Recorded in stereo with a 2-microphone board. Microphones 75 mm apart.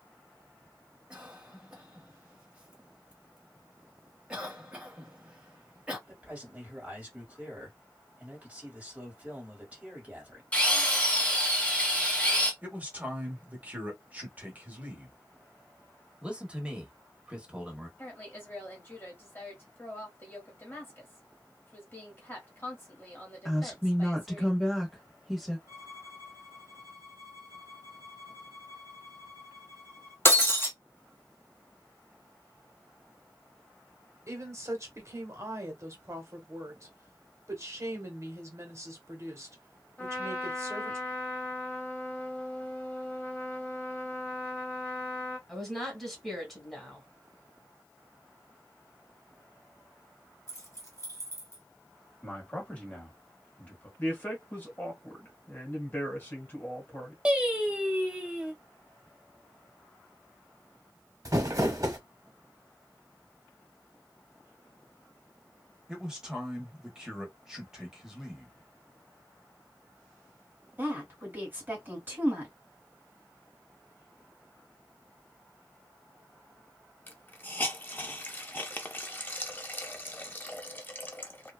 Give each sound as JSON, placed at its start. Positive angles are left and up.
{"t": 1.1, "sound": "a cough", "side_deg": -15, "distance_m": 1.0}
{"t": 6.1, "sound": "a man speaking", "side_deg": -20, "distance_m": 1.7}
{"t": 10.5, "sound": "a drill", "side_deg": 20, "distance_m": 1.0}
{"t": 12.6, "sound": "a man speaking", "side_deg": -20, "distance_m": 1.1}
{"t": 16.2, "sound": "a man speaking", "side_deg": -15, "distance_m": 0.9}
{"t": 18.0, "sound": "a woman speaking", "side_deg": 30, "distance_m": 1.5}
{"t": 23.4, "sound": "a woman speaking", "side_deg": 0, "distance_m": 1.0}
{"t": 25.7, "sound": "a violin", "side_deg": 40, "distance_m": 1.4}
{"t": 30.2, "sound": "breaking glass", "side_deg": 30, "distance_m": 0.8}
{"t": 34.3, "sound": "a woman speaking", "side_deg": -40, "distance_m": 1.1}
{"t": 40.0, "sound": "a trumpet", "side_deg": 20, "distance_m": 1.0}
{"t": 45.5, "sound": "a woman speaking", "side_deg": 5, "distance_m": 1.3}
{"t": 50.5, "sound": "keys jangling", "side_deg": 40, "distance_m": 1.2}
{"t": 52.2, "sound": "a man speaking", "side_deg": 20, "distance_m": 1.3}
{"t": 54.0, "sound": "a man speaking", "side_deg": 30, "distance_m": 1.5}
{"t": 57.2, "sound": "singing", "side_deg": -10, "distance_m": 0.9}
{"t": 61.2, "sound": "crumpling", "side_deg": -50, "distance_m": 1.2}
{"t": 65.9, "sound": "a man speaking", "side_deg": -5, "distance_m": 0.9}
{"t": 70.8, "sound": "a woman speaking", "side_deg": -25, "distance_m": 1.7}
{"t": 77.1, "sound": "a hiss", "side_deg": 25, "distance_m": 0.6}